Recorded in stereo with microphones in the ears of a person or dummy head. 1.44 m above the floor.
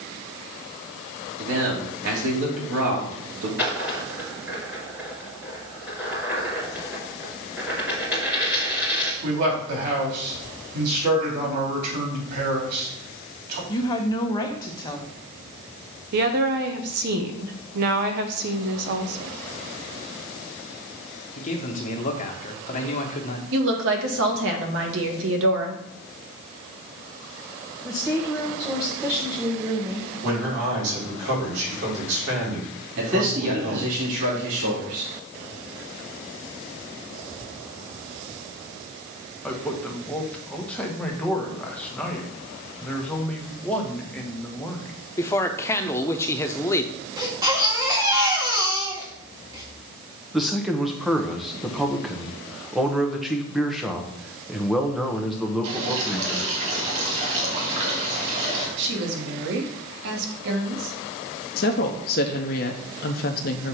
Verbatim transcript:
Then, as they looked abroad, the we left the house and started on our return to Paris. You had no right to tell me. The other I have seen. Now I have seen this also. He gave them to me to look after, but I knew I could not. You look like a sultana, my dear Theodora. The staterooms were sufficiently roomy. When her eyes had recovered, she felt expanded. At this, the young physician shrugged his shoulders. I put them both outside my door last night. There's only one in the morning. Before a candle which he has lit. The second was Purvis, the publican, owner of the chief beer shop, and well known as the local bookmaker. She was married? Asked Ernest. Several, said Henriette, unfastening her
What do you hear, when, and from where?
1.4 s a man speaking: 80° right, 2.5 m
3.6 s a dropped coin: 5° right (ahead or behind), 2 m
9.2 s a man speaking: 55° right (ahead or behind), 3.5 m
13.7 s a woman speaking: 20° left (ahead or behind), 1.1 m
16.1 s a woman speaking: 60° right (ahead or behind), 0.9 m
21.4 s a man speaking: 45° left (ahead or behind), 1.2 m
23.5 s a woman speaking: 75° right (ahead or behind), 1.4 m
27.8 s a woman speaking: 5° right (ahead or behind), 1.1 m
30.2 s a man speaking: 90° right, 3 m
33.0 s a man speaking: 45° right (ahead or behind), 2.5 m
39.4 s a man speaking: 5° left (ahead or behind), 1.3 m
45.2 s a man speaking: 15° left (ahead or behind), 0.7 m
47.2 s a baby crying: 20° right (ahead or behind), 1.6 m
50.3 s a man speaking: centre (ahead or behind), 0.9 m
55.6 s dripping: 40° right (ahead or behind), 2 m
58.8 s a woman speaking: 65° right (ahead or behind), 1.6 m
61.6 s a woman speaking: 50° left (ahead or behind), 0.6 m